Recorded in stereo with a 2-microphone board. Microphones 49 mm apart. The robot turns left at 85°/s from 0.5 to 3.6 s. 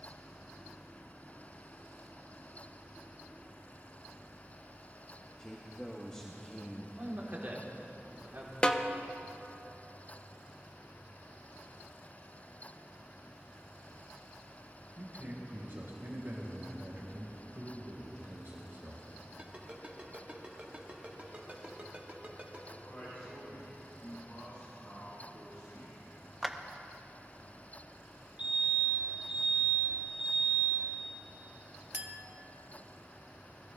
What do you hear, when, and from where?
5.4 s a man speaking: 15° left (ahead or behind), 0.9 m
7.0 s a man speaking: 45° right (ahead or behind), 1.5 m
8.6 s a snare drum: 20° left (ahead or behind), 0.6 m
15.0 s a man speaking: 55° right (ahead or behind), 1.9 m
19.4 s a ringtone: 30° right (ahead or behind), 1.5 m
22.8 s a woman speaking: 40° left (ahead or behind), 4.5 m
26.4 s a clap: centre (ahead or behind), 0.6 m
28.4 s a fire alarm: 20° right (ahead or behind), 4.5 m
31.9 s a clink: 40° right (ahead or behind), 0.8 m